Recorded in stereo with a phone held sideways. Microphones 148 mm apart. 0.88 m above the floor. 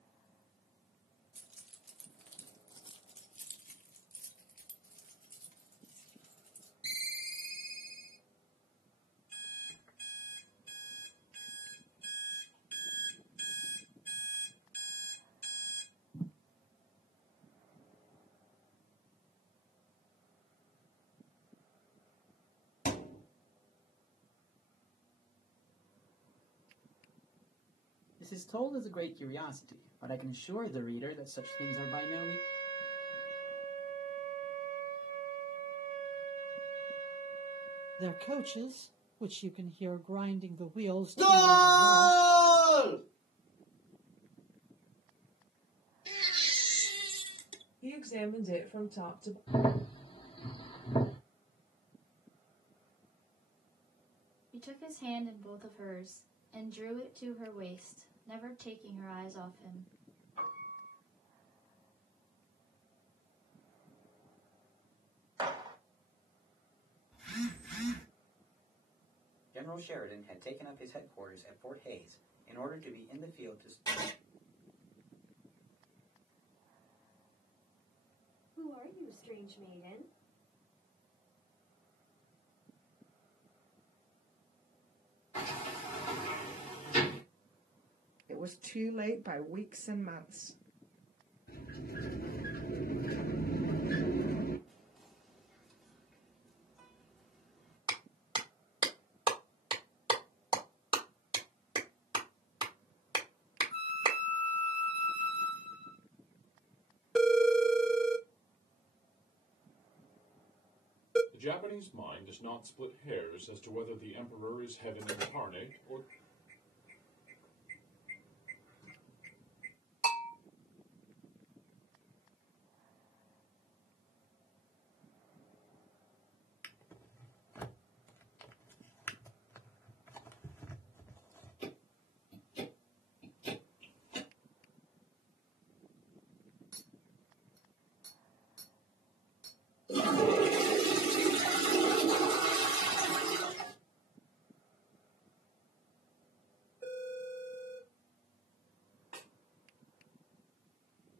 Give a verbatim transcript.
This is told as a great curiosity, but I can assure the reader that such things are by no means... They're coaches, which you can hear grinding the wheels... Goal! He examined it from top to bottom. He took his hand in both of hers and drew it to her waist, never taking her eyes off him. General Sheridan had taken up his headquarters at Fort Hays in order to be in the field to... Who are you, strange maiden? It was too late by weeks and months. The Japanese mind does not split hairs as to whether the emperor is heaven incarnate or...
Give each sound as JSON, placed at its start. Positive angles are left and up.
{"t": 1.4, "sound": "keys jangling", "side_deg": -10, "distance_m": 1.1}
{"t": 6.8, "sound": "a ringtone", "side_deg": 25, "distance_m": 2.5}
{"t": 9.3, "sound": "an alarm clock", "side_deg": 10, "distance_m": 1.7}
{"t": 16.1, "sound": "a thud", "side_deg": 20, "distance_m": 0.8}
{"t": 22.9, "sound": "a thud", "side_deg": 65, "distance_m": 1.4}
{"t": 28.2, "sound": "a man speaking", "side_deg": 25, "distance_m": 1.0}
{"t": 31.4, "sound": "a trumpet", "side_deg": 75, "distance_m": 1.9}
{"t": 38.0, "sound": "a man speaking", "side_deg": -40, "distance_m": 0.5}
{"t": 41.2, "sound": "a shout", "side_deg": 40, "distance_m": 2.5}
{"t": 46.1, "sound": "a baby crying", "side_deg": -35, "distance_m": 0.6}
{"t": 47.8, "sound": "a woman speaking", "side_deg": 65, "distance_m": 1.4}
{"t": 49.5, "sound": "a crack", "side_deg": 35, "distance_m": 0.7}
{"t": 54.5, "sound": "a woman speaking", "side_deg": -10, "distance_m": 2.0}
{"t": 60.4, "sound": "a piano", "side_deg": 50, "distance_m": 3.0}
{"t": 65.4, "sound": "a gunshot", "side_deg": -30, "distance_m": 1.2}
{"t": 67.1, "sound": "a phone buzzing", "side_deg": 0, "distance_m": 2.0}
{"t": 69.5, "sound": "a man speaking", "side_deg": 15, "distance_m": 3.0}
{"t": 73.9, "sound": "writing", "side_deg": 25, "distance_m": 1.6}
{"t": 78.6, "sound": "a woman speaking", "side_deg": 30, "distance_m": 2.5}
{"t": 85.3, "sound": "a sliding door", "side_deg": 50, "distance_m": 2.5}
{"t": 88.3, "sound": "a woman speaking", "side_deg": -65, "distance_m": 0.9}
{"t": 91.5, "sound": "a sliding door", "side_deg": 85, "distance_m": 0.7}
{"t": 94.7, "sound": "whispering", "side_deg": 0, "distance_m": 1.8}
{"t": 97.9, "sound": "a clap", "side_deg": -30, "distance_m": 1.7}
{"t": 103.7, "sound": "a flute", "side_deg": 40, "distance_m": 1.5}
{"t": 107.2, "sound": "a phone ringing", "side_deg": 5, "distance_m": 0.5}
{"t": 111.3, "sound": "a man speaking", "side_deg": 60, "distance_m": 2.0}
{"t": 115.0, "sound": "an alarm", "side_deg": 25, "distance_m": 2.5}
{"t": 120.0, "sound": "a bell", "side_deg": 60, "distance_m": 1.2}
{"t": 126.6, "sound": "a drawer", "side_deg": 15, "distance_m": 0.6}
{"t": 131.6, "sound": "ticking", "side_deg": 50, "distance_m": 2.5}
{"t": 136.7, "sound": "a clink", "side_deg": -25, "distance_m": 1.0}
{"t": 139.9, "sound": "a toilet flushing", "side_deg": 40, "distance_m": 2.0}
{"t": 146.8, "sound": "a phone ringing", "side_deg": 20, "distance_m": 2.5}
{"t": 149.1, "sound": "a snare drum", "side_deg": -65, "distance_m": 1.8}